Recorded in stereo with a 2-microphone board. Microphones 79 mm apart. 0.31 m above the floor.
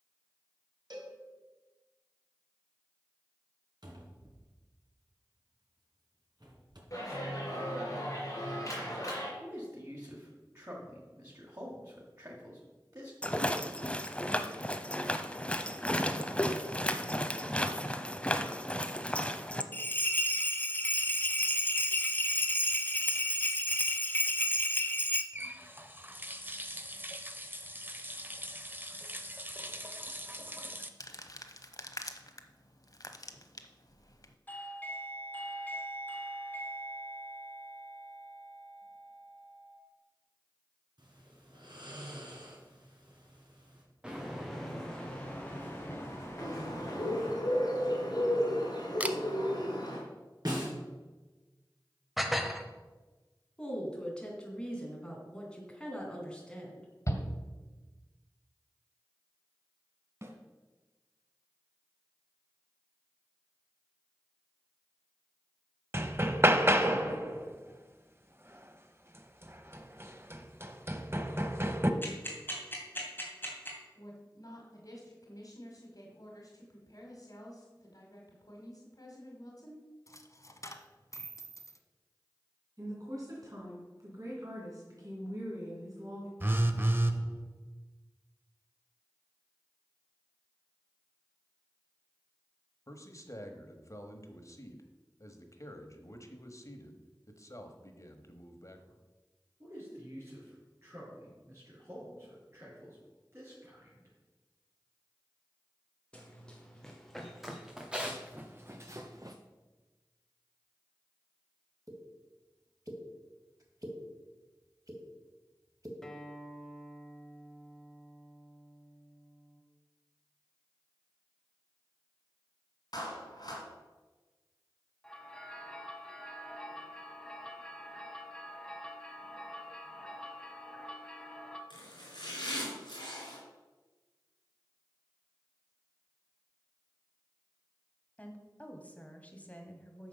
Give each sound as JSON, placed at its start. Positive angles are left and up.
{"t": 0.9, "sound": "a cowbell", "side_deg": -65, "distance_m": 1.8}
{"t": 3.8, "sound": "a cupboard door", "side_deg": -60, "distance_m": 2.5}
{"t": 6.9, "sound": "a clap", "side_deg": 45, "distance_m": 4.5}
{"t": 9.4, "sound": "a man speaking", "side_deg": -45, "distance_m": 2.0}
{"t": 13.2, "sound": "a rattle", "side_deg": 15, "distance_m": 0.7}
{"t": 19.7, "sound": "a bell", "side_deg": 25, "distance_m": 0.8}
{"t": 25.3, "sound": "a running tap", "side_deg": -25, "distance_m": 0.7}
{"t": 31.0, "sound": "crumpling", "side_deg": 50, "distance_m": 0.8}
{"t": 34.5, "sound": "a doorbell", "side_deg": 20, "distance_m": 1.6}
{"t": 41.0, "sound": "snoring", "side_deg": -70, "distance_m": 2.5}
{"t": 44.0, "sound": "footsteps", "side_deg": -10, "distance_m": 2.5}
{"t": 46.4, "sound": "a bird", "side_deg": 60, "distance_m": 3.5}
{"t": 49.0, "sound": "a camera shutter", "side_deg": -20, "distance_m": 0.6}
{"t": 50.5, "sound": "a snare drum", "side_deg": -55, "distance_m": 3.5}
{"t": 52.2, "sound": "dishes clattering", "side_deg": 0, "distance_m": 1.0}
{"t": 53.6, "sound": "a woman speaking", "side_deg": 10, "distance_m": 3.0}
{"t": 57.1, "sound": "a shout", "side_deg": 40, "distance_m": 1.9}
{"t": 60.2, "sound": "a snare drum", "side_deg": -35, "distance_m": 2.0}
{"t": 65.9, "sound": "hammering", "side_deg": -30, "distance_m": 0.7}
{"t": 72.0, "sound": "ticking", "side_deg": 25, "distance_m": 2.5}
{"t": 74.0, "sound": "a woman speaking", "side_deg": 50, "distance_m": 1.9}
{"t": 80.1, "sound": "a dropped coin", "side_deg": 40, "distance_m": 0.8}
{"t": 82.8, "sound": "a woman speaking", "side_deg": -45, "distance_m": 3.0}
{"t": 86.4, "sound": "a phone buzzing", "side_deg": -25, "distance_m": 0.7}
{"t": 92.9, "sound": "a man speaking", "side_deg": 45, "distance_m": 1.3}
{"t": 99.6, "sound": "a man speaking", "side_deg": -35, "distance_m": 4.5}
{"t": 106.1, "sound": "running footsteps", "side_deg": 10, "distance_m": 2.5}
{"t": 111.9, "sound": "a pop", "side_deg": -50, "distance_m": 2.0}
{"t": 116.0, "sound": "a guitar", "side_deg": 5, "distance_m": 1.3}
{"t": 122.9, "sound": "a clap", "side_deg": 60, "distance_m": 3.0}
{"t": 125.0, "sound": "a bell", "side_deg": 10, "distance_m": 1.2}
{"t": 131.7, "sound": "chopping", "side_deg": 70, "distance_m": 4.5}
{"t": 138.2, "sound": "a woman speaking", "side_deg": 20, "distance_m": 1.6}